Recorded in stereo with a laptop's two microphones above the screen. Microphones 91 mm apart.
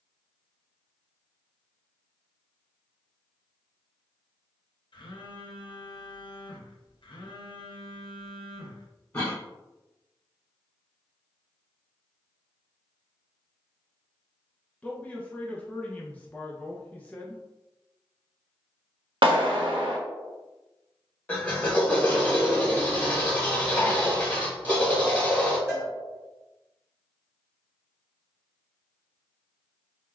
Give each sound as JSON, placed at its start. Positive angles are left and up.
{"t": 4.9, "sound": "a phone buzzing", "side_deg": 60, "distance_m": 0.6}
{"t": 9.1, "sound": "a cough", "side_deg": 20, "distance_m": 0.7}
{"t": 14.8, "sound": "a man speaking", "side_deg": 15, "distance_m": 0.6}
{"t": 19.2, "sound": "a clap", "side_deg": -70, "distance_m": 0.8}
{"t": 21.3, "sound": "a drill", "side_deg": 20, "distance_m": 0.9}
{"t": 25.7, "sound": "a cowbell", "side_deg": -15, "distance_m": 1.6}